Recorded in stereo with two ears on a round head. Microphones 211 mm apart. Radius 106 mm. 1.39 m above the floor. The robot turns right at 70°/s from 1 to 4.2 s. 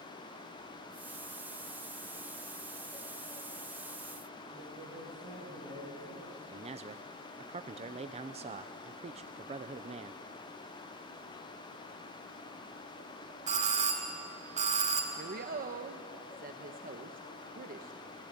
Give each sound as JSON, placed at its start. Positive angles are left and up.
{"t": 4.5, "sound": "a man speaking", "side_deg": 10, "distance_m": 9.5}
{"t": 6.5, "sound": "a man speaking", "side_deg": -25, "distance_m": 0.7}
{"t": 13.5, "sound": "a doorbell", "side_deg": -30, "distance_m": 2.5}
{"t": 15.1, "sound": "a woman speaking", "side_deg": -40, "distance_m": 1.1}